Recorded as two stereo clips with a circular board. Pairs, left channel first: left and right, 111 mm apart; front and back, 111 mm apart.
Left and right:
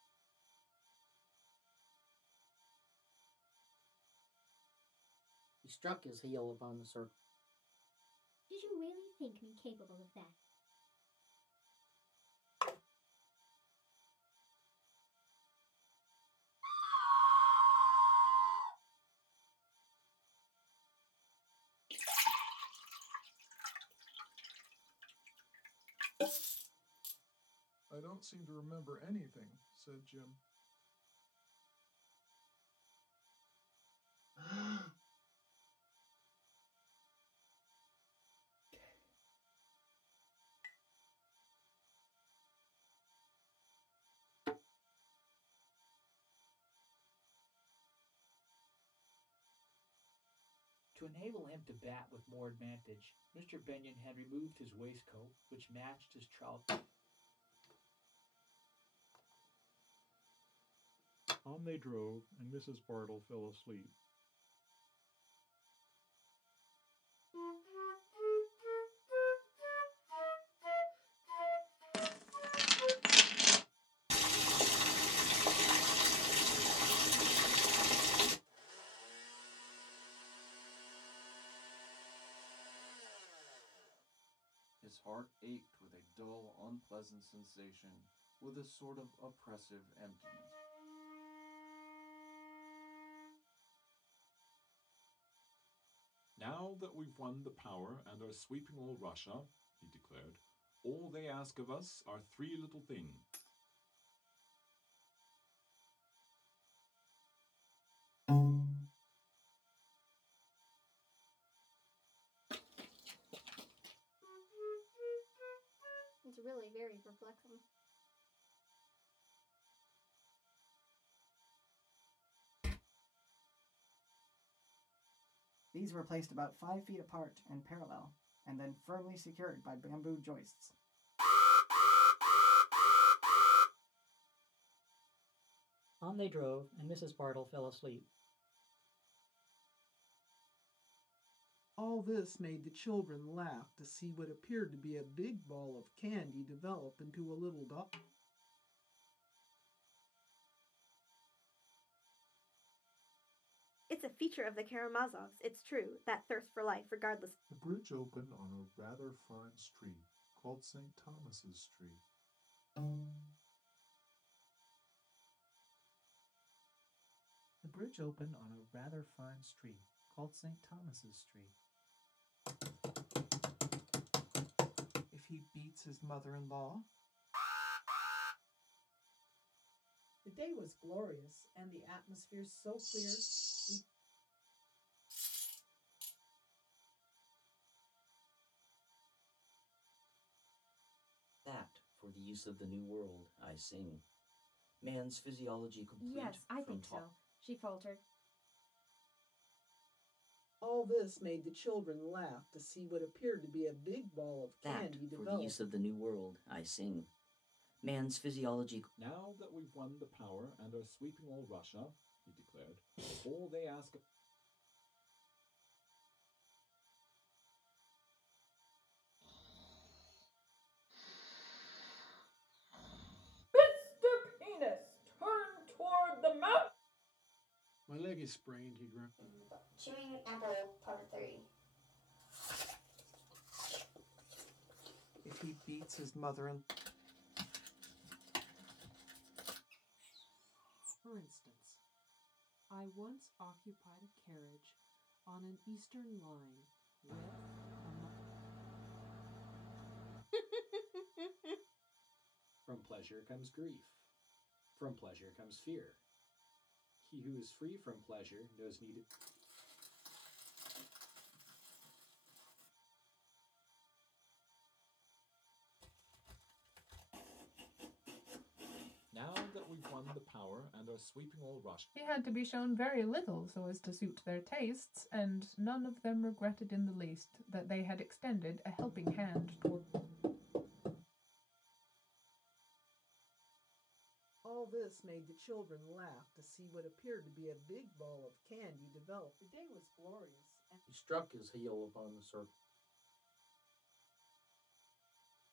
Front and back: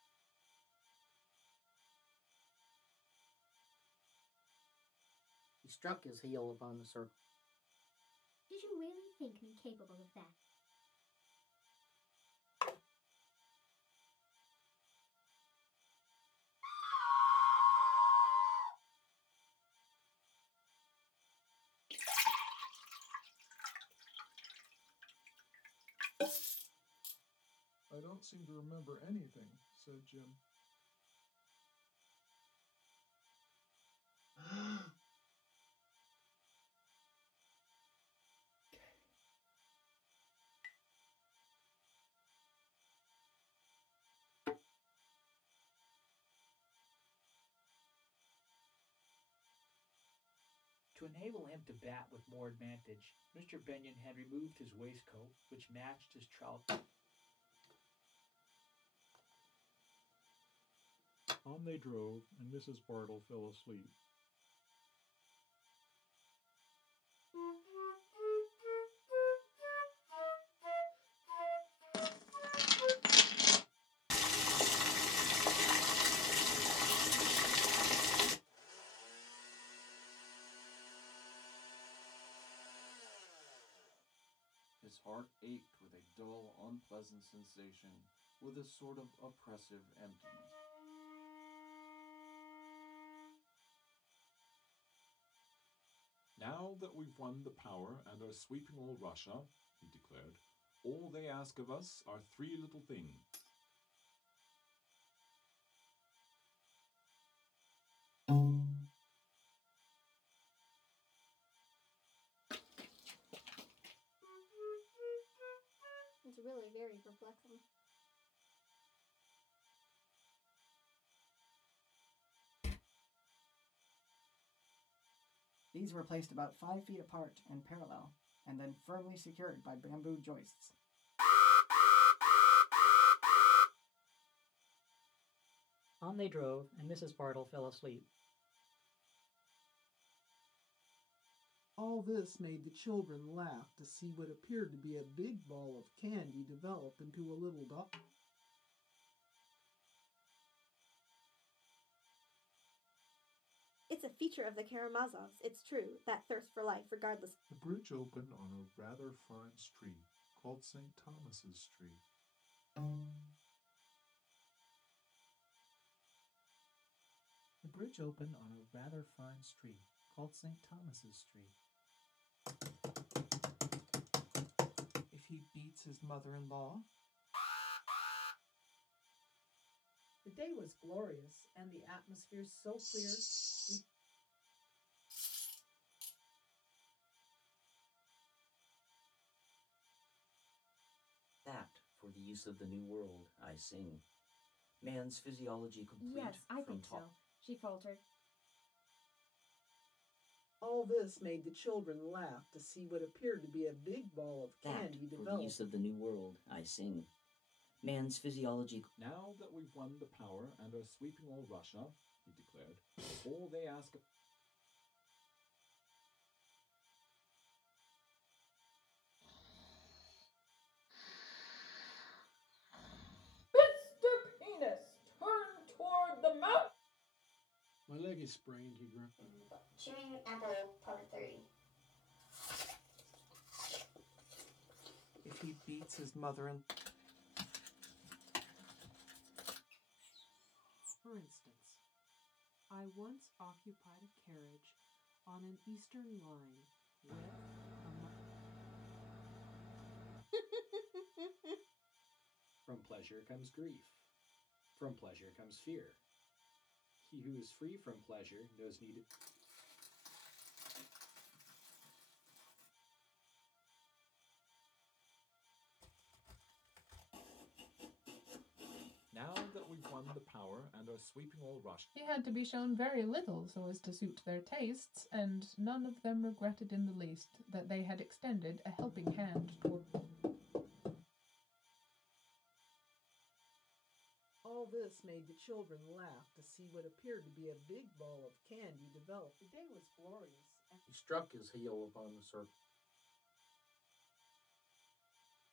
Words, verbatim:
He struck his heel upon the circle. Did you really think me capable of that? I don't seem to remember anything, said Jim. To enable him to bat with more advantage, Mister Benyon had removed his waistcoat, which matched his trousers. On they drove, and Missus Bartle fell asleep. His heart ached with a dull, unpleasant sensation, with a sort of oppressive emptiness. Now that we've won the power and are sweeping all Russia, he declared, all they ask of us are three little things. It's really very perplexing. These were placed about five feet apart and parallel, and then firmly secured by bamboo joists. On they drove, and Missus Bartle fell asleep. All this made the children laugh to see what appeared to be a big ball of candy develop into a little dot. It's a feature of the Karamazovs, it's true, that thirst for life, regardless. The bridge opened on a rather fine street, called Saint Thomas's Street. The bridge opened on a rather fine street, called Saint Thomas's Street. If he beats his mother-in-law? The day was glorious, and the atmosphere so clear. We... That, for the use of the New World, I sing. Man's physiology complete. Yes, I think so, she faltered. All this made the children laugh to see what appeared to be a big ball of candy that, develop. For the use of the New World, I sing. Man's physiology... Now that we've won the power and are sweeping all Russia, he declared, all they ask... Mister Penis, turn toward the mouth! My leg is sprained, he grinned. Chewing apple part three. If he beats his mother and... For instance, I once occupied a carriage on an eastern line with a... From pleasure comes grief. From pleasure comes fear. He who is free from pleasure knows need of... Now that we've won the power and are sweeping all Russia... He had to be shown very little so as to suit their tastes, and none of them regretted in the least that they had extended a helping hand toward... All this made the children laugh to see what appeared to be a big ball of candy develop. The day was glorious. And... He struck his heel upon the circle.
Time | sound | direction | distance
5.6 | a man speaking | 60° right | 1.3 m
8.5 | a woman speaking | 85° right | 2 m
12.6 | a splash | 45° left | 0.8 m
16.6 | a scream | 85° right | 1.2 m
21.9 | a splash | 80° right | 1.4 m
26.2 | a dropped coin | 55° right | 1.5 m
27.9 | a woman speaking | straight ahead | 1.0 m
34.4 | a gasp | 50° right | 1.8 m
38.7 | whispering | 85° right | 2 m
40.6 | tapping | 80° left | 0.8 m
44.5 | a thud | 65° right | 1.2 m
51.0 | a man speaking | 90° right | 2.5 m
56.7 | a door slam | 135° left | 0.6 m
61.5 | a man speaking | 15° right | 0.6 m
67.3 | a flute | 45° left | 0.8 m
71.9 | a rattle | 5° right | 0.5 m
74.1 | boiling | 90° right | 1.3 m
78.5 | a blender | 55° right | 2 m
84.8 | a man speaking | 45° right | 1.8 m
90.2 | a flute | 55° left | 1.0 m
96.4 | a man speaking | 5° left | 1.0 m
103.3 | a dropped coin | 150° left | 0.6 m
108.3 | a piano | 155° left | 0.8 m
112.5 | running footsteps | 90° right | 2.5 m
114.2 | a flute | 50° left | 1.2 m
116.2 | a woman speaking | 40° right | 1.3 m
122.6 | a door slam | 10° right | 0.8 m
125.7 | a man speaking | 30° right | 1.5 m
131.2 | an alarm | 70° right | 2.5 m
136.0 | a man speaking | 95° right | 0.9 m
141.8 | a woman speaking | 170° left | 1.0 m
147.9 | a snare drum | 80° left | 0.5 m
153.9 | a woman speaking | 165° left | 0.6 m
157.5 | a man speaking | 80° right | 1.0 m
162.8 | a piano | 100° left | 0.7 m
167.6 | a man speaking | 10° right | 1.2 m
172.5 | typing on a keyboard | 125° left | 0.6 m
175.1 | a woman speaking | 35° left | 1.0 m
177.3 | an alarm | 30° right | 0.8 m
180.2 | a woman speaking | 75° right | 2.5 m
182.8 | a rattle | 100° right | 1.5 m
185.1 | a dropped coin | 50° right | 1.5 m
191.4 | a man speaking | 65° right | 2.5 m
196.0 | a woman speaking | 5° right | 0.7 m
200.6 | a woman speaking | 65° right | 2 m
204.6 | a man speaking | 5° right | 0.8 m
209.0 | a man speaking | 90° right | 1.8 m
213.0 | breathing | 85° right | 2 m
219.2 | snoring | 85° right | 1.9 m
223.5 | a shout | 25° right | 0.6 m
227.9 | a man speaking | 5° left | 0.8 m
229.2 | chewing | 50° right | 1.8 m
235.2 | a woman speaking | 55° left | 0.6 m
236.7 | crumpling | 60° right | 1.4 m
239.7 | a bird | 5° left | 0.7 m
241.0 | a woman speaking | 110° right | 1.3 m
247.1 | a microwave | 90° right | 2.5 m
250.3 | laughter | 160° left | 0.6 m
252.7 | a man speaking | 50° right | 2 m
259.1 | crushing | 55° right | 1.4 m
265.8 | a crack | 65° right | 2.5 m
267.1 | chopping | 20° right | 1.4 m
269.1 | a man speaking | 115° right | 0.8 m
271.9 | a woman speaking | 155° left | 0.9 m
278.8 | footsteps | 60° right | 1.4 m
284.4 | a woman speaking | 120° right | 0.8 m
289.4 | a woman speaking | 65° right | 2.5 m
290.9 | a man speaking | 65° right | 2.5 m